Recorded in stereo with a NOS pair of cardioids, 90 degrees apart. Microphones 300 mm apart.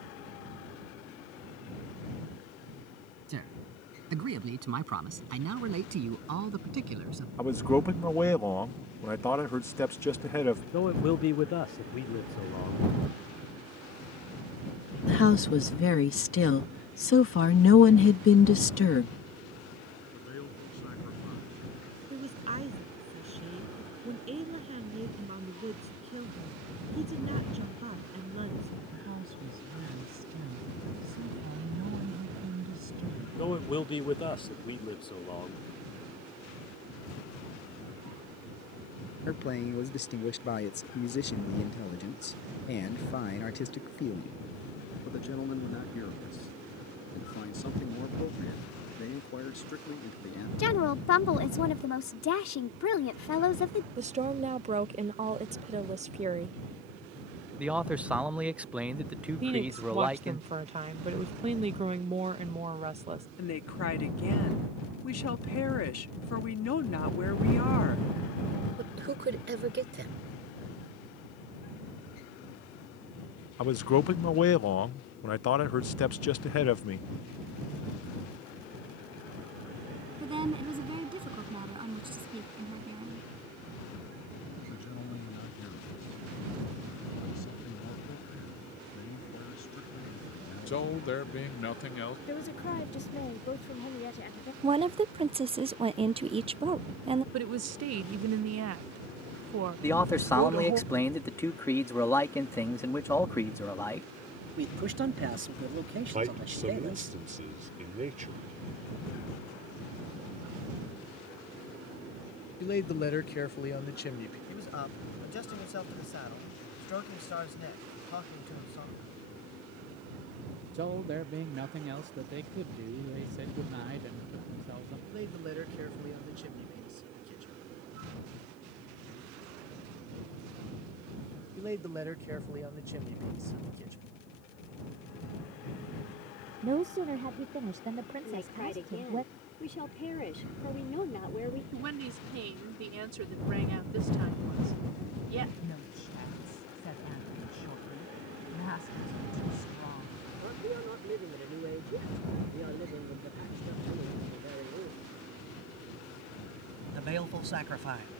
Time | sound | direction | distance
3.3 | a man speaking | 55° right | ?
7.4 | a man speaking | 10° left | ?
10.7 | a man speaking | 65° left | ?
15.1 | a woman speaking | 45° left | ?
20.1 | a man speaking | 60° left | ?
22.1 | a woman speaking | 20° right | ?
28.9 | a woman speaking | 45° right | ?
33.4 | a man speaking | 15° left | ?
39.3 | a man speaking | 35° left | ?
45.0 | a man speaking | 45° left | ?
50.6 | a woman speaking | 65° left | ?
54.0 | a woman speaking | 25° right | ?
57.6 | a man speaking | 5° right | ?
59.4 | a woman speaking | 20° right | ?
63.4 | a woman speaking | 55° left | ?
68.8 | a man speaking | 40° right | ?
73.6 | a man speaking | 55° left | ?
80.2 | a woman speaking | 15° right | ?
84.6 | a man speaking | 50° left | ?
90.7 | a man speaking | 45° left | ?
92.3 | a woman speaking | 35° left | ?
94.6 | a woman speaking | 20° right | ?
97.3 | a woman speaking | 55° right | ?
99.8 | a man speaking | 10° left | ?
104.6 | a man speaking | 40° right | ?
106.1 | a man speaking | 25° right | ?
112.6 | a man speaking | 35° left | ?
114.5 | a man speaking | 55° left | ?
120.7 | a man speaking | 40° right | ?
125.1 | a man speaking | 50° right | ?
131.6 | a man speaking | 10° right | ?
136.6 | a woman speaking | 25° right | ?
138.2 | a woman speaking | 30° left | ?
141.7 | a woman speaking | 65° right | ?
145.6 | a woman speaking | 50° left | ?
150.4 | a man speaking | 45° right | ?
156.9 | a man speaking | 60° right | ?